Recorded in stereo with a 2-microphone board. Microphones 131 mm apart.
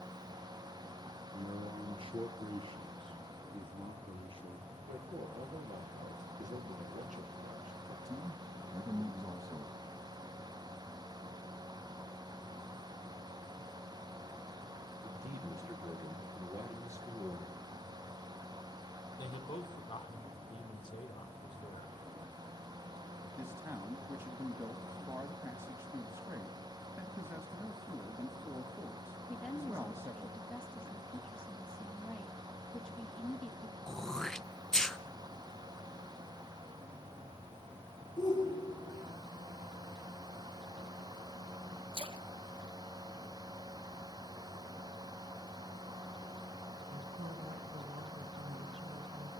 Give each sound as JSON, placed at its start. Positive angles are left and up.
{"t": 1.3, "sound": "a man speaking", "side_deg": -40, "distance_m": 2.5}
{"t": 4.9, "sound": "a man speaking", "side_deg": -70, "distance_m": 4.5}
{"t": 8.1, "sound": "a man speaking", "side_deg": -30, "distance_m": 1.3}
{"t": 15.0, "sound": "a man speaking", "side_deg": -20, "distance_m": 3.5}
{"t": 19.2, "sound": "a man speaking", "side_deg": 40, "distance_m": 2.0}
{"t": 23.4, "sound": "a man speaking", "side_deg": -20, "distance_m": 1.6}
{"t": 29.3, "sound": "a woman speaking", "side_deg": 10, "distance_m": 1.4}
{"t": 33.9, "sound": "throat clearing", "side_deg": 5, "distance_m": 0.5}
{"t": 38.2, "sound": "a shout", "side_deg": 35, "distance_m": 2.0}
{"t": 41.9, "sound": "a splash", "side_deg": -45, "distance_m": 1.7}
{"t": 46.9, "sound": "a woman speaking", "side_deg": -55, "distance_m": 2.5}